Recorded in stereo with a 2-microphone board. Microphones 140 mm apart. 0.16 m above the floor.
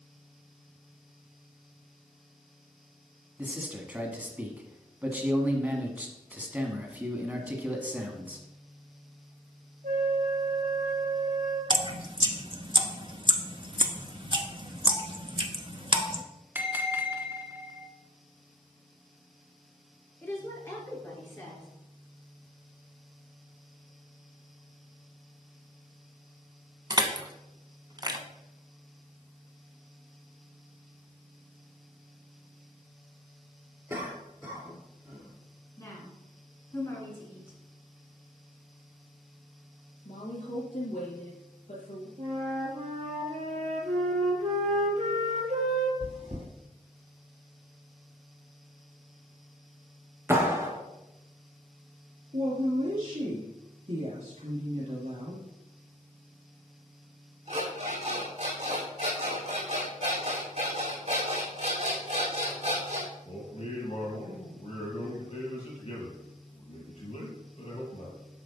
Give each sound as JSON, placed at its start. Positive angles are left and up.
{"t": 3.4, "sound": "a man speaking", "side_deg": -10, "distance_m": 1.3}
{"t": 9.8, "sound": "a flute", "side_deg": -80, "distance_m": 3.0}
{"t": 11.7, "sound": "dripping", "side_deg": -35, "distance_m": 0.9}
{"t": 16.6, "sound": "a bell", "side_deg": -15, "distance_m": 1.1}
{"t": 20.2, "sound": "a woman speaking", "side_deg": 20, "distance_m": 2.5}
{"t": 26.9, "sound": "crushing", "side_deg": -30, "distance_m": 0.9}
{"t": 33.9, "sound": "a cough", "side_deg": -15, "distance_m": 2.5}
{"t": 35.8, "sound": "a woman speaking", "side_deg": 20, "distance_m": 1.9}
{"t": 40.0, "sound": "a woman speaking", "side_deg": 65, "distance_m": 3.5}
{"t": 42.2, "sound": "a flute", "side_deg": -55, "distance_m": 1.5}
{"t": 46.0, "sound": "chewing", "side_deg": -50, "distance_m": 4.5}
{"t": 50.3, "sound": "a clap", "side_deg": -20, "distance_m": 1.8}
{"t": 52.3, "sound": "a woman speaking", "side_deg": -55, "distance_m": 2.0}
{"t": 57.5, "sound": "an alarm clock", "side_deg": -55, "distance_m": 4.0}
{"t": 63.2, "sound": "a man speaking", "side_deg": 50, "distance_m": 4.0}